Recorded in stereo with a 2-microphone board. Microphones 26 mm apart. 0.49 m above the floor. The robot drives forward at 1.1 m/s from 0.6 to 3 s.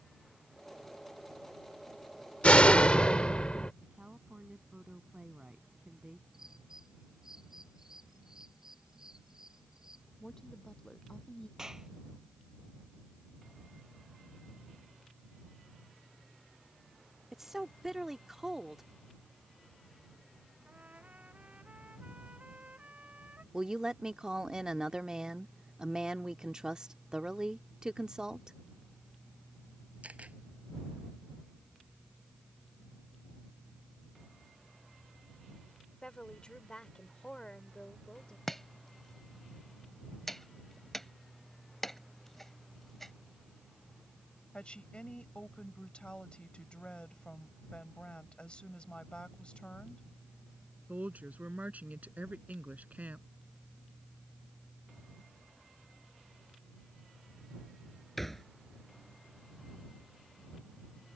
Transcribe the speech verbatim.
California photo playwright can be Morton the butler, often used. It's so bitterly cold. Will you let me call in another man, a man we can trust thoroughly, to consult? Beverly drew back in horror and bewilderment. Had she any open brutality to dread from Van Brandt as soon as my back was turned? Soldiers were marching into every English camp.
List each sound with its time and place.
2.4 s a door slam: 55° left (ahead or behind); by 3.7 s 45° left (ahead or behind)
3.8 s a woman speaking: 40° right (ahead or behind)
6.3 s a bird: 25° right (ahead or behind)
10.2 s a woman speaking: 25° left (ahead or behind)
11.6 s a clap: 20° right (ahead or behind)
17.3 s a woman speaking: 15° right (ahead or behind)
20.6 s a trumpet: 60° right (ahead or behind)
23.5 s a woman speaking: 30° right (ahead or behind)
30.0 s a camera shutter: 60° right (ahead or behind)
35.9 s a woman speaking: 35° left (ahead or behind)
38.5 s chopping: 10° left (ahead or behind)
44.5 s a woman speaking: 40° left (ahead or behind)
50.9 s a woman speaking: 80° right
58.2 s a thud: 5° left (ahead or behind)